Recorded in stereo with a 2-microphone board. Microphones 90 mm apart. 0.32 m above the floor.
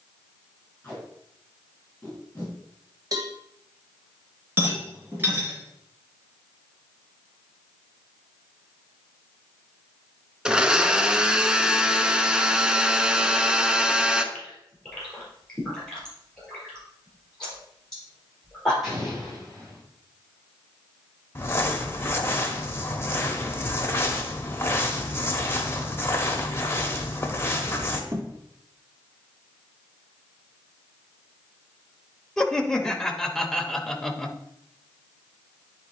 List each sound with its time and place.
0.8 s tape being pulled: 20° left (ahead or behind), 4.5 m
3.1 s a cowbell: 50° right (ahead or behind), 0.8 m
4.6 s a rattle: 25° right (ahead or behind), 3 m
10.4 s a blender: 10° right (ahead or behind), 0.6 m
14.3 s a gasp: 10° left (ahead or behind), 3.5 m
18.8 s an explosion: centre (ahead or behind), 4.5 m
21.4 s crumpling: 30° left (ahead or behind), 0.9 m
28.1 s a thud: 40° right (ahead or behind), 1.0 m
32.4 s laughter: 5° left (ahead or behind), 0.8 m